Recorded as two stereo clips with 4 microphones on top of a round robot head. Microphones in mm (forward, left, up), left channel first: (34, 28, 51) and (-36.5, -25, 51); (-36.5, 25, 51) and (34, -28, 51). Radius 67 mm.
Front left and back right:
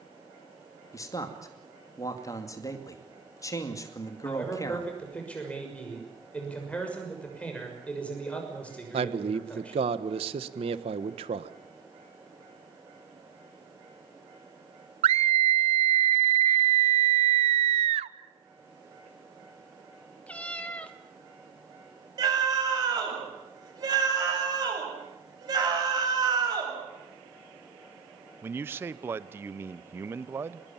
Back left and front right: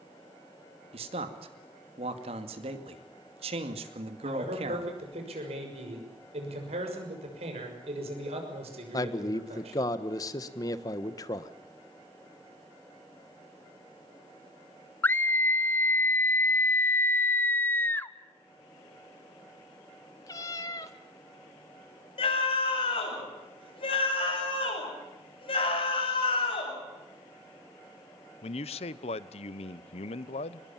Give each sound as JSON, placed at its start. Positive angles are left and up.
{"t": 0.9, "sound": "a man speaking", "azimuth_deg": -20, "distance_m": 2.5}
{"t": 4.2, "sound": "a man speaking", "azimuth_deg": -40, "distance_m": 6.5}
{"t": 8.9, "sound": "a man speaking", "azimuth_deg": -165, "distance_m": 1.3}
{"t": 15.0, "sound": "a scream", "azimuth_deg": -150, "distance_m": 0.7}
{"t": 20.3, "sound": "a cat meowing", "azimuth_deg": 105, "distance_m": 0.8}
{"t": 22.2, "sound": "a scream", "azimuth_deg": 170, "distance_m": 8.5}
{"t": 28.4, "sound": "a man speaking", "azimuth_deg": 150, "distance_m": 0.8}